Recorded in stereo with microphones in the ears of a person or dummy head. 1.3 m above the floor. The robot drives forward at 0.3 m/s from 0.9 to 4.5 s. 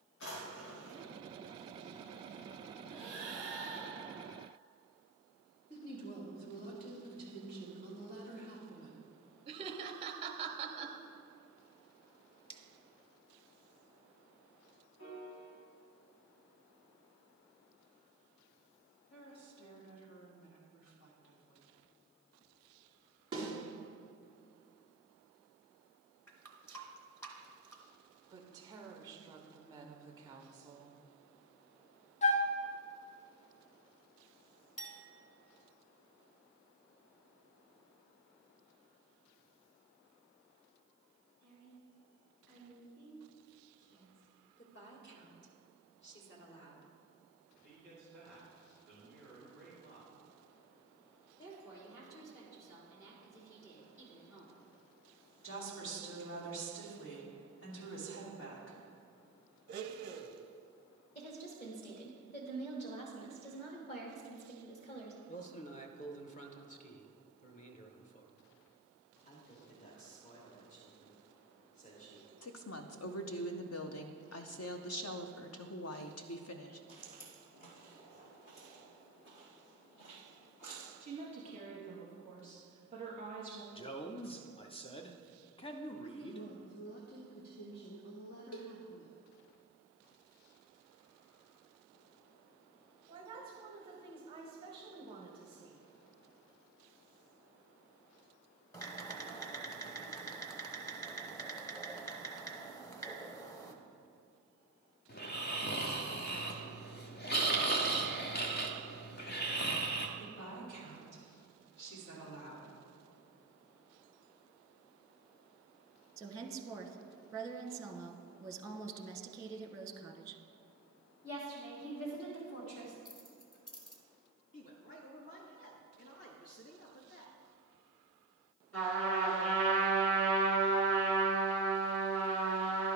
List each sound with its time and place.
0.2 s a drawer: 65° left (ahead or behind), 1.4 m
2.9 s breathing: 15° right (ahead or behind), 2.0 m; by 4.5 s 10° right (ahead or behind), 2.5 m
5.7 s a woman speaking: 35° left (ahead or behind), 1.7 m
9.5 s laughter: 40° right (ahead or behind), 0.6 m
12.5 s a finger snap: 35° left (ahead or behind), 0.7 m
15.0 s a piano: 40° left (ahead or behind), 2.5 m
19.1 s a woman speaking: 70° left (ahead or behind), 1.7 m
23.3 s a snare drum: 35° right (ahead or behind), 2.5 m
26.3 s a running tap: 25° left (ahead or behind), 0.8 m
28.3 s a woman speaking: 30° right (ahead or behind), 0.7 m
32.2 s a flute: 25° left (ahead or behind), 0.6 m
34.8 s a clink: 50° left (ahead or behind), 1.0 m
41.4 s a woman speaking: 5° left (ahead or behind), 3 m
44.6 s a woman speaking: 70° left (ahead or behind), 1.7 m
47.5 s a man speaking: centre (ahead or behind), 2.5 m
51.4 s a woman speaking: 65° left (ahead or behind), 2.5 m
55.4 s a woman speaking: 65° left (ahead or behind), 2.5 m
59.7 s a blender: 70° right (ahead or behind), 0.6 m
61.1 s a woman speaking: 50° left (ahead or behind), 1.2 m
65.3 s a man speaking: 45° left (ahead or behind), 0.9 m
69.2 s a man speaking: 55° left (ahead or behind), 1.3 m
72.4 s a woman speaking: 80° left, 0.6 m
76.9 s footsteps: 40° left (ahead or behind), 1.8 m; by 80.9 s 30° left (ahead or behind), 5 m
81.0 s a woman speaking: 45° right (ahead or behind), 2.5 m
83.7 s a man speaking: 15° left (ahead or behind), 0.5 m
86.0 s a woman speaking: 40° left (ahead or behind), 0.8 m
88.5 s a cowbell: 45° left (ahead or behind), 0.6 m
93.1 s a woman speaking: 35° right (ahead or behind), 1.3 m
98.7 s typing on a keyboard: 25° left (ahead or behind), 0.8 m
105.1 s snoring: 35° left (ahead or behind), 0.5 m
110.2 s a woman speaking: 50° left (ahead or behind), 3 m
116.2 s a woman speaking: 5° left (ahead or behind), 0.8 m
121.2 s a woman speaking: 80° left, 1.6 m
123.0 s keys jangling: 30° left (ahead or behind), 1.5 m
124.5 s a man speaking: 35° left (ahead or behind), 0.5 m
128.7 s a trumpet: centre (ahead or behind), 2.5 m